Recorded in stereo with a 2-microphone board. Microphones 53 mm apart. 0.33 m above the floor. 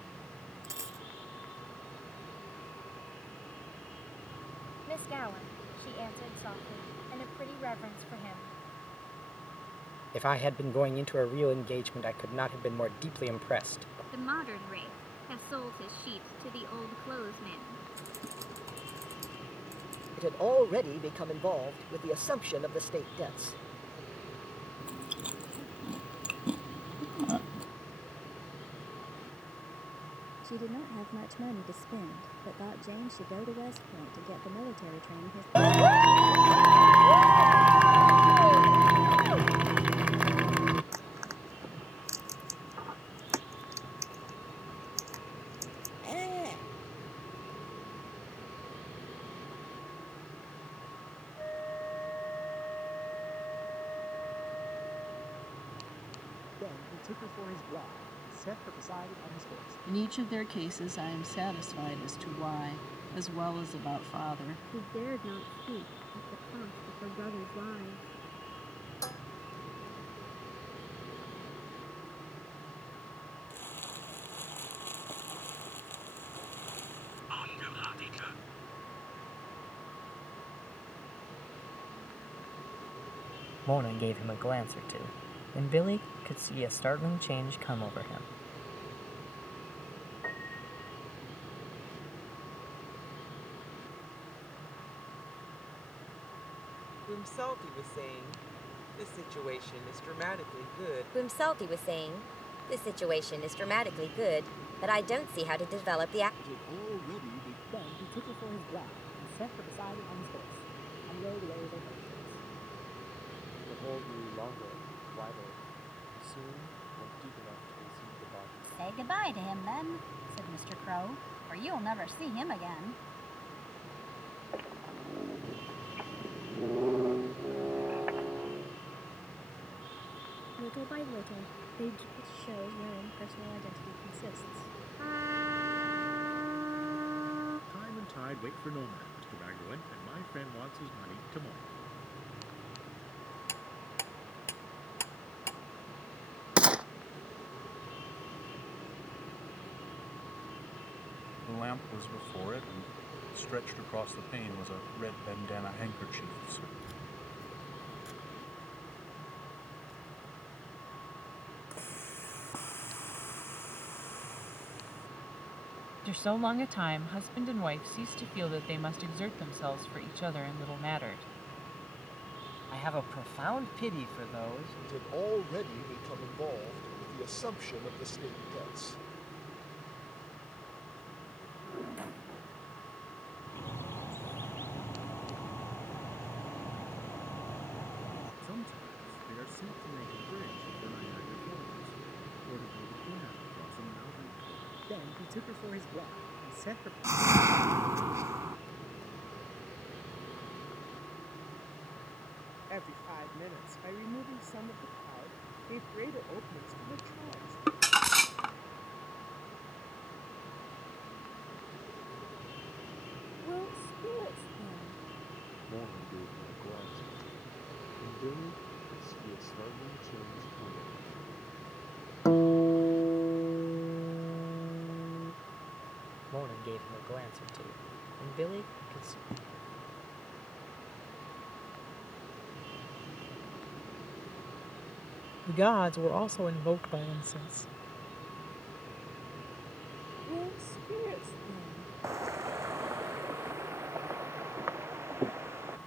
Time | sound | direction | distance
0.6 | a dropped coin | 85° right | ?
4.9 | a woman speaking | 30° left (ahead or behind) | ?
10.1 | a man speaking | 30° left (ahead or behind) | ?
14.1 | a woman speaking | 30° right (ahead or behind) | ?
17.9 | typing on a keyboard | 75° right (ahead or behind) | ?
20.2 | a man speaking | 25° right (ahead or behind) | ?
24.8 | chewing | 20° right (ahead or behind) | ?
30.4 | a woman speaking | 80° right | ?
35.5 | a clap | 25° right (ahead or behind) | ?
40.9 | crushing | 60° right (ahead or behind) | ?
46.0 | a squeak | 15° left (ahead or behind) | ?
51.4 | a flute | 35° left (ahead or behind) | ?
56.6 | a man speaking | 15° right (ahead or behind) | ?
59.9 | a woman speaking | 10° right (ahead or behind) | ?
64.7 | a woman speaking | 30° right (ahead or behind) | ?
69.0 | dishes clattering | 85° left | ?
73.5 | crumpling | 45° left (ahead or behind) | ?
77.3 | whispering | 20° right (ahead or behind) | ?
83.7 | a man speaking | 40° left (ahead or behind) | ?
90.2 | a piano | 35° left (ahead or behind) | ?
97.1 | a woman speaking | 10° left (ahead or behind) | ?
101.1 | a woman speaking | centre (ahead or behind) | ?
106.4 | a man speaking | 5° left (ahead or behind) | ?
107.7 | a man speaking | 35° left (ahead or behind) | ?
113.7 | a man speaking | 10° right (ahead or behind) | ?
118.6 | a woman speaking | 25° right (ahead or behind) | ?
124.5 | a squeak | 35° right (ahead or behind) | ?
130.6 | a woman speaking | 30° left (ahead or behind) | ?
132.2 | a woman speaking | 10° right (ahead or behind) | ?
135.0 | a trumpet | 65° right (ahead or behind) | ?
137.7 | a man speaking | 15° right (ahead or behind) | ?
143.5 | cutlery clinking | 55° left (ahead or behind) | ?
146.6 | a gunshot | 20° right (ahead or behind) | ?
151.5 | a man speaking | 40° left (ahead or behind) | ?
156.8 | keys jangling | 10° right (ahead or behind) | ?
161.7 | a hiss | 45° left (ahead or behind) | ?
166.1 | a woman speaking | 25° right (ahead or behind) | ?
172.7 | a man speaking | 10° left (ahead or behind) | ?
174.8 | a man speaking | 10° left (ahead or behind) | ?
181.4 | a drawer | 30° right (ahead or behind) | ?
183.4 | a bird | 50° left (ahead or behind) | ?
188.4 | a man speaking | 45° right (ahead or behind) | ?
194.9 | a man speaking | 65° right (ahead or behind) | ?
197.0 | a whoosh | 65° right (ahead or behind) | ?
202.7 | a woman speaking | 80° right | ?
207.7 | crumpling | centre (ahead or behind) | ?
213.4 | a woman speaking | 45° left (ahead or behind) | ?
215.7 | a man speaking | 80° left | ?
222.2 | a guitar | 80° left | ?
226.3 | a man speaking | 15° right (ahead or behind) | ?
229.3 | an explosion | 45° left (ahead or behind) | ?
235.5 | a woman speaking | 25° left (ahead or behind) | ?
240.3 | a woman speaking | 55° right (ahead or behind) | ?
242.0 | footsteps | 75° right (ahead or behind) | ?